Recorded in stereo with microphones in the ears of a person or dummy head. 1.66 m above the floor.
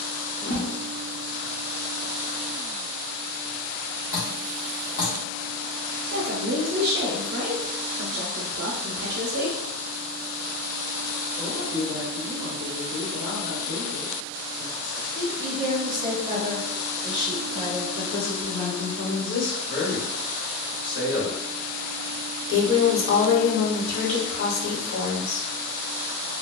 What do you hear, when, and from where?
0.4 s a whoosh: 60° left (ahead or behind), 0.9 m
4.1 s dripping: 40° left (ahead or behind), 0.9 m
6.1 s a woman speaking: 55° right (ahead or behind), 0.5 m
11.4 s a man speaking: 65° left (ahead or behind), 1.6 m
15.2 s a woman speaking: 30° right (ahead or behind), 0.6 m
17.9 s a woman speaking: 50° left (ahead or behind), 1.2 m
19.7 s a man speaking: 75° left (ahead or behind), 1.6 m
22.5 s a woman speaking: 75° left (ahead or behind), 1.1 m